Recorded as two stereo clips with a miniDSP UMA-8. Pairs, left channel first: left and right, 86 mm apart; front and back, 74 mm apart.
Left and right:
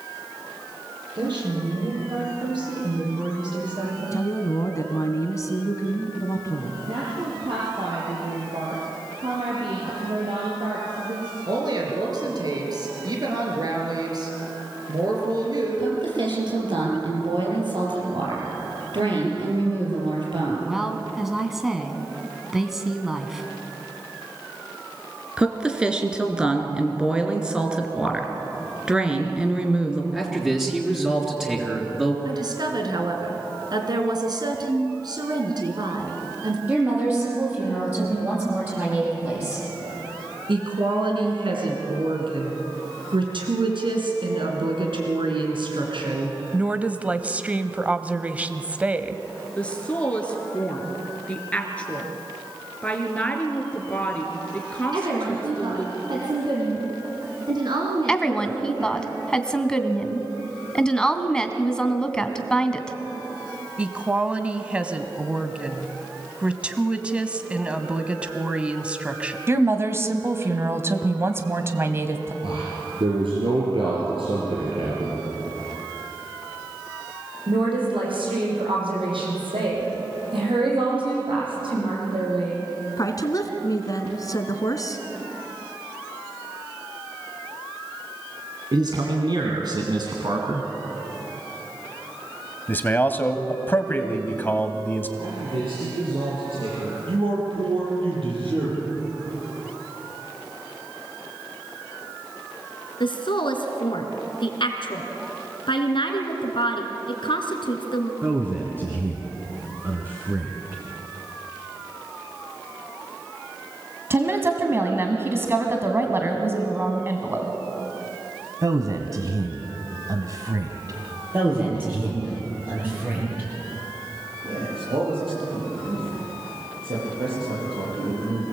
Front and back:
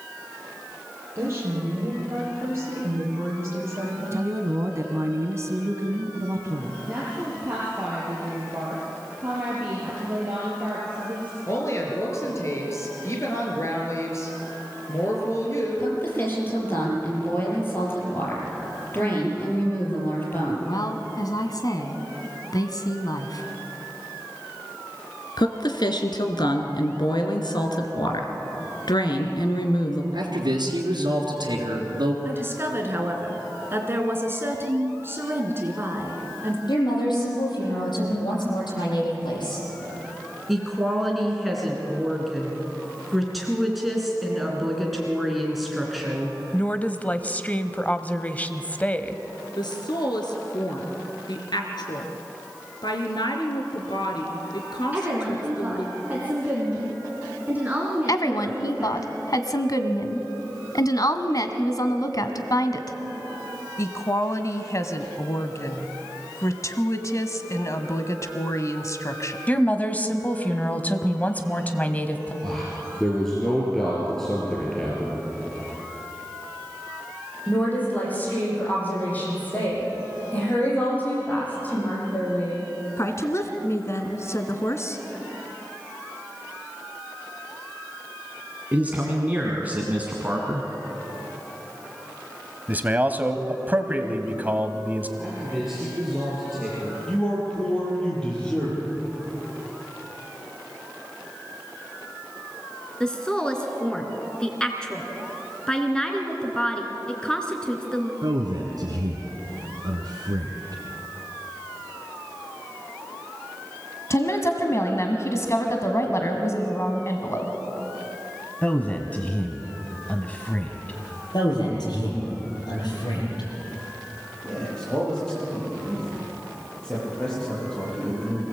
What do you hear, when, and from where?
1.1 s a woman speaking: 125° right, 8 m
4.1 s a woman speaking: 135° left, 2.5 m
6.9 s a woman speaking: 115° right, 5 m
11.5 s a woman speaking: 50° right, 5 m
15.8 s a woman speaking: 60° right, 7 m
20.6 s a woman speaking: 5° right, 1.8 m
25.4 s a woman speaking: 10° right, 3 m
30.1 s a man speaking: 175° right, 3.5 m
32.2 s a woman speaking: 125° right, 3 m
36.7 s a woman speaking: 20° right, 9 m
40.5 s a woman speaking: 90° right, 3.5 m
46.5 s a woman speaking: 40° right, 1.0 m
49.6 s a woman speaking: 15° left, 3.5 m
54.9 s a woman speaking: 115° right, 3 m
58.1 s a woman speaking: 10° left, 1.6 m
63.8 s a woman speaking: 20° right, 1.4 m
69.5 s a woman speaking: 55° right, 1.5 m
72.4 s a man speaking: 85° right, 4.5 m
77.5 s a woman speaking: 70° right, 9 m
83.0 s a woman speaking: 45° left, 2 m
88.7 s a man speaking: 115° right, 2.5 m
92.7 s a man speaking: 135° left, 1.6 m
95.2 s a man speaking: 95° right, 5 m
97.1 s a man speaking: 75° right, 8 m
103.0 s a woman speaking: 80° left, 3 m
108.2 s a man speaking: 155° right, 2.5 m
114.1 s a woman speaking: 35° right, 2.0 m
118.6 s a man speaking: 65° right, 1.4 m
121.3 s a man speaking: 25° right, 7.5 m
124.4 s a man speaking: 80° right, 8 m